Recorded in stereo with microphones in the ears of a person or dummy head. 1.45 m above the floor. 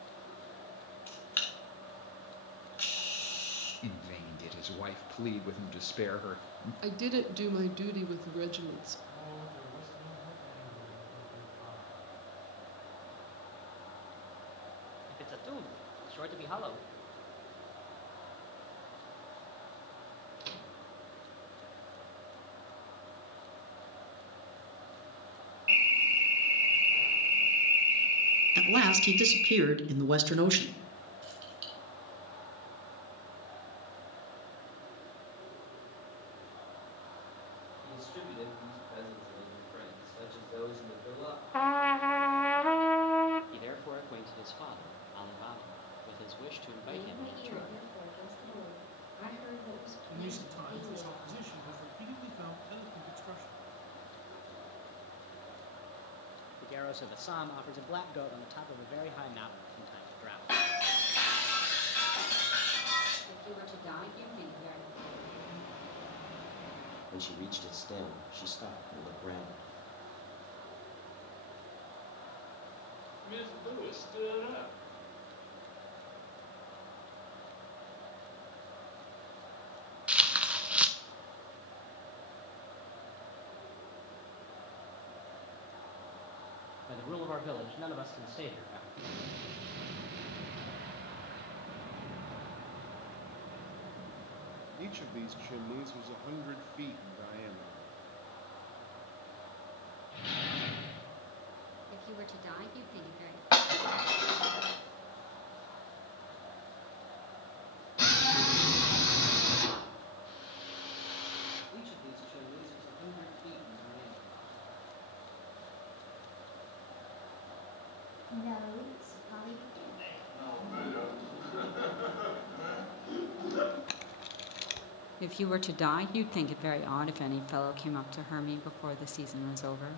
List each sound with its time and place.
1.1 s a camera shutter: 15° left (ahead or behind), 1.8 m
3.8 s a man speaking: 65° left (ahead or behind), 0.6 m
6.8 s a woman speaking: 80° right, 0.7 m
9.1 s a man speaking: 20° right (ahead or behind), 3 m
15.1 s a man speaking: 5° left (ahead or behind), 1.2 m
20.4 s a microwave: 55° right (ahead or behind), 0.6 m
25.7 s an alarm: 15° right (ahead or behind), 2.5 m
28.6 s a man speaking: 55° right (ahead or behind), 0.6 m
31.2 s keys jangling: 65° right (ahead or behind), 2 m
37.8 s a man speaking: 20° left (ahead or behind), 5.5 m
41.5 s a trumpet: 10° left (ahead or behind), 0.6 m
43.5 s a man speaking: 30° left (ahead or behind), 1.3 m
46.8 s a woman speaking: 40° left (ahead or behind), 3.5 m
50.1 s a man speaking: 55° right (ahead or behind), 1.2 m
56.6 s a man speaking: 65° left (ahead or behind), 0.5 m
60.5 s breaking glass: 10° left (ahead or behind), 3.5 m
63.3 s a woman speaking: 25° left (ahead or behind), 6 m
65.0 s footsteps: 45° left (ahead or behind), 4 m
67.1 s a man speaking: 20° left (ahead or behind), 2.0 m
73.2 s a woman speaking: 55° left (ahead or behind), 4.5 m
80.1 s tearing paper: 5° right (ahead or behind), 1.0 m
86.9 s a man speaking: 5° left (ahead or behind), 1.1 m
89.0 s an explosion: 55° right (ahead or behind), 0.9 m
94.8 s a man speaking: 40° right (ahead or behind), 0.5 m
100.1 s a door slam: 30° left (ahead or behind), 6 m
101.9 s a woman speaking: 65° right (ahead or behind), 1.3 m
103.5 s breaking glass: 25° left (ahead or behind), 3.5 m
108.0 s a scream: 20° left (ahead or behind), 6.5 m
110.2 s a hair dryer: 30° left (ahead or behind), 5.5 m
111.7 s a man speaking: 30° left (ahead or behind), 1.7 m
118.3 s a woman speaking: 70° left (ahead or behind), 2.0 m
119.8 s laughter: 70° left (ahead or behind), 3.5 m
123.9 s a camera shutter: 50° left (ahead or behind), 0.5 m
125.2 s a woman speaking: 75° left (ahead or behind), 0.7 m